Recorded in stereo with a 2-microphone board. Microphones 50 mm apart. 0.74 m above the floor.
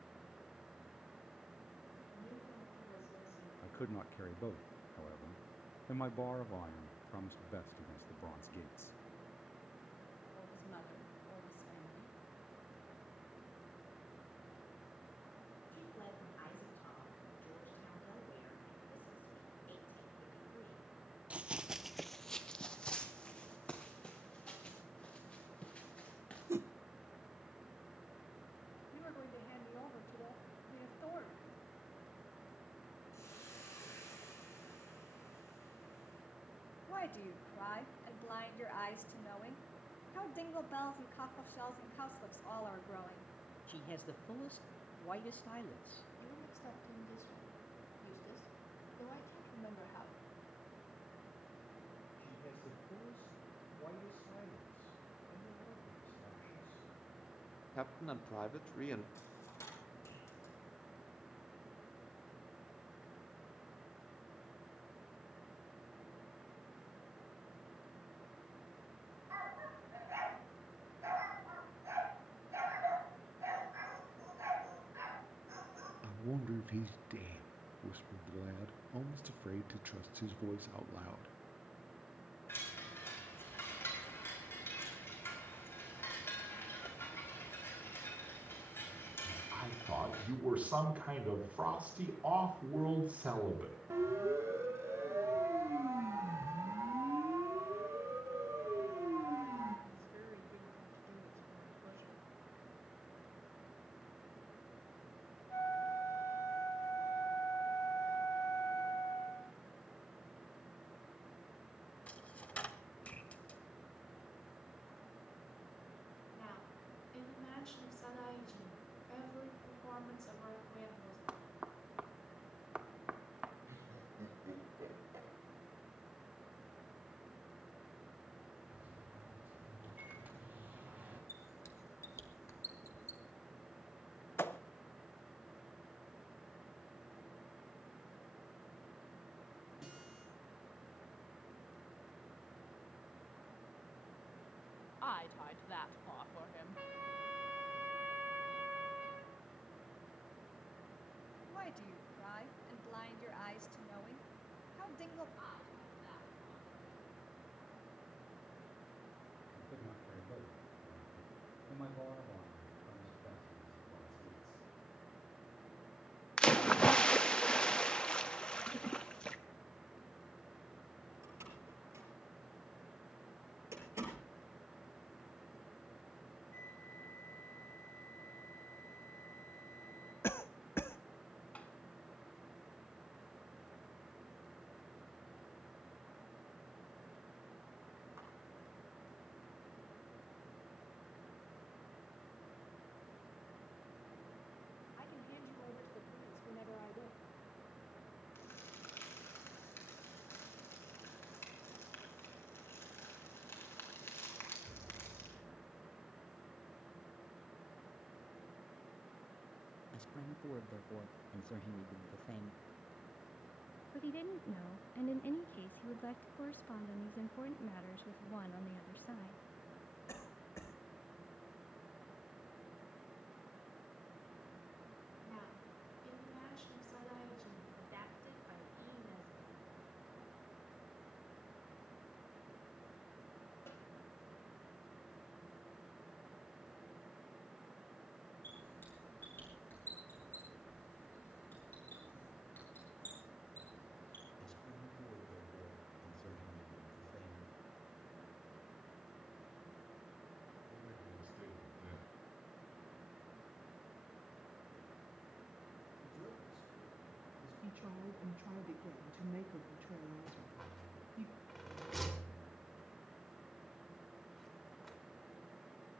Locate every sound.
2.1 s a woman speaking: 60° left (ahead or behind), 10 m
3.6 s a man speaking: 55° left (ahead or behind), 0.8 m
10.3 s a woman speaking: 50° left (ahead or behind), 3.5 m
15.7 s a woman speaking: 40° left (ahead or behind), 8 m
21.3 s running footsteps: 25° right (ahead or behind), 0.9 m; by 26.4 s 25° left (ahead or behind), 6.5 m
26.5 s a whoosh: 65° right (ahead or behind), 1.0 m
28.9 s a woman speaking: 60° left (ahead or behind), 3.5 m
33.1 s a hiss: 85° left, 9.5 m
36.9 s a woman speaking: 45° left (ahead or behind), 1.8 m
43.7 s a man speaking: 35° left (ahead or behind), 1.3 m
46.2 s a woman speaking: 75° left (ahead or behind), 4 m
52.2 s a man speaking: 45° left (ahead or behind), 3 m
57.8 s a man speaking: 20° left (ahead or behind), 1.4 m
59.1 s a dropped coin: 75° left (ahead or behind), 2.5 m
69.3 s a dog barking: 75° right (ahead or behind), 6 m
76.0 s a man speaking: 35° right (ahead or behind), 1.0 m
82.5 s a chime: 55° left (ahead or behind), 5 m
89.2 s a man speaking: 30° right (ahead or behind), 6 m
93.9 s a siren: 75° right (ahead or behind), 3.5 m
99.8 s a woman speaking: 70° right (ahead or behind), 3 m
105.5 s a flute: 70° left (ahead or behind), 3.5 m
112.1 s a dropped coin: 30° left (ahead or behind), 1.3 m
116.3 s a woman speaking: 10° left (ahead or behind), 9.5 m
121.3 s knocking: 25° right (ahead or behind), 1.4 m
123.7 s laughter: 80° right, 6.5 m
128.7 s a microwave: 35° right (ahead or behind), 5 m
131.3 s a squeak: 85° left, 1.5 m
134.4 s a thud: 55° left (ahead or behind), 0.8 m
139.8 s a guitar: 10° right (ahead or behind), 7 m
145.0 s a woman speaking: 40° left (ahead or behind), 0.6 m
146.8 s a trumpet: 30° right (ahead or behind), 4.5 m
151.5 s a woman speaking: 20° left (ahead or behind), 1.5 m
155.4 s a woman speaking: 5° right (ahead or behind), 7 m
159.5 s a man speaking: 10° left (ahead or behind), 4 m
166.4 s a splash: 20° left (ahead or behind), 0.9 m
171.2 s a door slam: 70° right (ahead or behind), 9 m
176.5 s a flute: 55° left (ahead or behind), 4.5 m
180.2 s a cough: 55° left (ahead or behind), 0.9 m
181.6 s tapping: 30° left (ahead or behind), 1.5 m
188.2 s a camera shutter: 70° right (ahead or behind), 7 m
195.0 s a woman speaking: 65° left (ahead or behind), 2.5 m
198.3 s a crack: 60° left (ahead or behind), 5 m
204.7 s an explosion: 20° right (ahead or behind), 5 m
209.9 s a man speaking: 20° left (ahead or behind), 0.5 m
213.9 s a woman speaking: 40° left (ahead or behind), 0.6 m
220.1 s a cough: 80° left, 3 m
225.2 s a woman speaking: 15° left (ahead or behind), 8.5 m
227.8 s a woman speaking: 60° right (ahead or behind), 2.5 m
233.7 s a snare drum: 60° left (ahead or behind), 3.5 m
238.4 s a squeak: 45° left (ahead or behind), 8.5 m
244.4 s a man speaking: 15° left (ahead or behind), 3.5 m
250.7 s a man speaking: 30° right (ahead or behind), 8.5 m
256.0 s a man speaking: 5° left (ahead or behind), 6.5 m
257.6 s a woman speaking: 40° right (ahead or behind), 1.5 m
260.3 s a rattle: 5° left (ahead or behind), 2.5 m